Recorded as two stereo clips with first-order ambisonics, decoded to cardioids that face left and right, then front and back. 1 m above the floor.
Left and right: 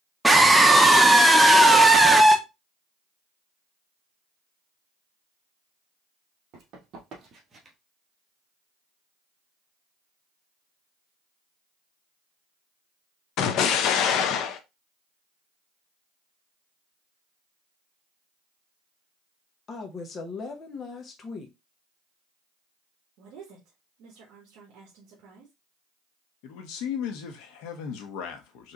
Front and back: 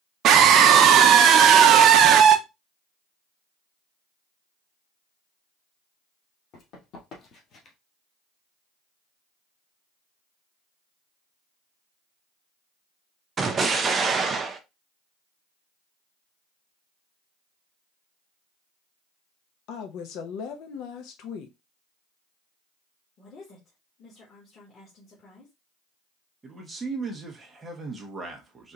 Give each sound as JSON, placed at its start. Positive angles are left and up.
{"t": 0.2, "sound": "a scream", "azimuth_deg": -170, "distance_m": 0.6}
{"t": 6.5, "sound": "running footsteps", "azimuth_deg": -45, "distance_m": 2.0}
{"t": 13.4, "sound": "an explosion", "azimuth_deg": 115, "distance_m": 0.6}
{"t": 19.7, "sound": "a woman speaking", "azimuth_deg": 30, "distance_m": 0.9}
{"t": 23.2, "sound": "a woman speaking", "azimuth_deg": -60, "distance_m": 1.4}
{"t": 26.4, "sound": "a man speaking", "azimuth_deg": 100, "distance_m": 1.1}